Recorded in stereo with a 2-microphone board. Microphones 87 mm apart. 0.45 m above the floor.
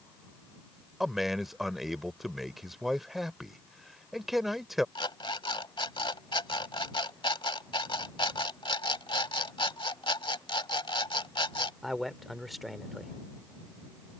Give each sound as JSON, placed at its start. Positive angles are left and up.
{"t": 1.0, "sound": "a man speaking", "side_deg": -5}
{"t": 5.0, "sound": "an alarm clock", "side_deg": 70}
{"t": 11.8, "sound": "a man speaking", "side_deg": 0}